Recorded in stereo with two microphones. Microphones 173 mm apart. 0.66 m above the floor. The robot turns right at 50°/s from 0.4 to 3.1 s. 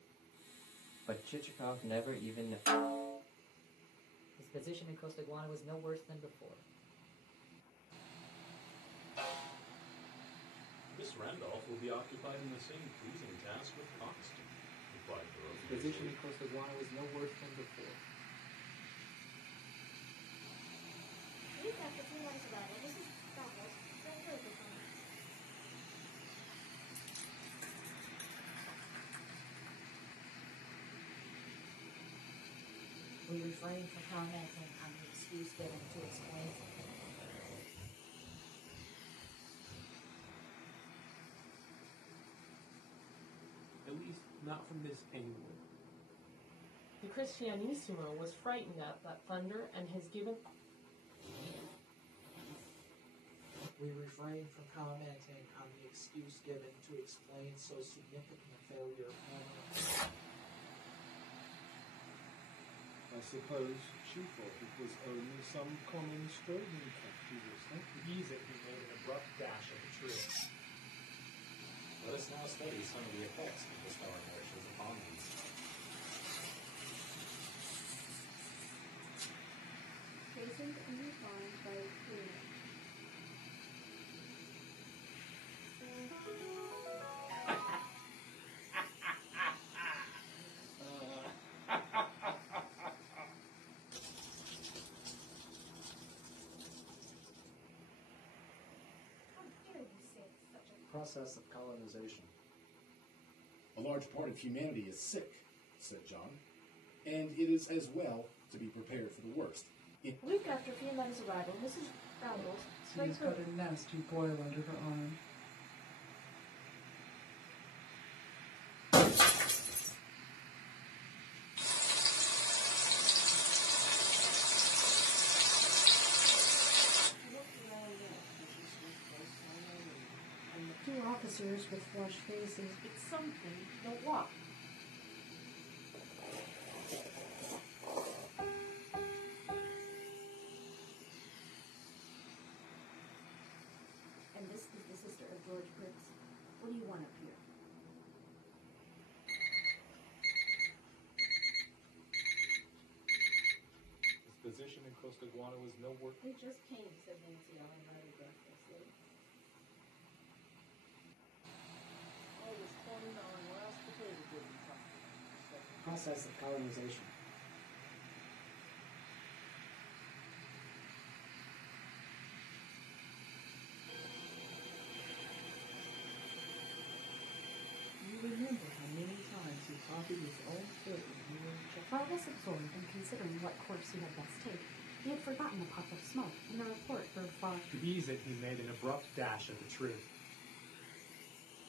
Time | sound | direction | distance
1.1 | a man speaking | 15° left | 0.7 m
2.7 | a snare drum | 60° right (ahead or behind) | 1.1 m
4.4 | a man speaking | 20° left (ahead or behind) | 0.6 m
9.2 | a snare drum | 35° left (ahead or behind) | 1.3 m
10.9 | a man speaking | 15° right (ahead or behind) | 0.9 m
15.5 | a man speaking | 20° right (ahead or behind) | 1.1 m
21.6 | a woman speaking | 20° left (ahead or behind) | 0.6 m
26.9 | crushing | 35° left (ahead or behind) | 0.8 m
33.3 | a woman speaking | 10° left (ahead or behind) | 0.8 m
35.6 | boiling | 10° right (ahead or behind) | 0.9 m
37.7 | breathing | 55° right (ahead or behind) | 1.1 m
43.9 | a man speaking | 15° right (ahead or behind) | 0.5 m
47.0 | a woman speaking | 25° left (ahead or behind) | 0.7 m
50.5 | a zipper | 25° right (ahead or behind) | 1.0 m
53.8 | a woman speaking | 40° right (ahead or behind) | 1.0 m
59.7 | tearing paper | 15° left (ahead or behind) | 0.6 m
63.1 | a man speaking | 35° right (ahead or behind) | 0.7 m
67.9 | a man speaking | 25° left (ahead or behind) | 0.6 m
70.1 | a squeak | 5° left (ahead or behind) | 1.5 m
72.0 | a man speaking | 25° left (ahead or behind) | 1.0 m
75.2 | tearing paper | centre (ahead or behind) | 1.4 m
80.3 | a woman speaking | 40° right (ahead or behind) | 0.6 m
85.8 | a ringtone | 30° right (ahead or behind) | 0.9 m
87.3 | laughter | 5° right (ahead or behind) | 0.5 m
93.9 | crumpling | 30° right (ahead or behind) | 0.9 m
99.3 | a woman speaking | 5° right (ahead or behind) | 1.7 m
100.9 | a man speaking | 20° left (ahead or behind) | 0.8 m
103.8 | a man speaking | 50° left (ahead or behind) | 0.8 m
110.2 | a woman speaking | 15° left (ahead or behind) | 0.8 m
112.3 | a woman speaking | centre (ahead or behind) | 1.4 m
118.9 | breaking glass | 25° left (ahead or behind) | 0.5 m
121.6 | frying | 20° left (ahead or behind) | 0.5 m
127.2 | a woman speaking | 55° left (ahead or behind) | 0.9 m
130.8 | a woman speaking | 30° right (ahead or behind) | 0.7 m
132.8 | a woman speaking | centre (ahead or behind) | 0.8 m
135.9 | footsteps | 20° right (ahead or behind) | 0.8 m
138.4 | a piano | 20° left (ahead or behind) | 0.6 m
144.3 | a woman speaking | 45° right (ahead or behind) | 0.7 m
149.3 | an alarm clock | 5° left (ahead or behind) | 1.3 m
154.2 | a man speaking | 5° right (ahead or behind) | 1.2 m
156.2 | a woman speaking | 50° right (ahead or behind) | 1.3 m
162.3 | a woman speaking | 15° right (ahead or behind) | 1.3 m
165.8 | a man speaking | 35° right (ahead or behind) | 0.9 m
173.9 | a violin | 35° right (ahead or behind) | 0.7 m
178.0 | a woman speaking | 40° right (ahead or behind) | 0.8 m
181.9 | a woman speaking | centre (ahead or behind) | 0.6 m
187.7 | a man speaking | 15° right (ahead or behind) | 0.5 m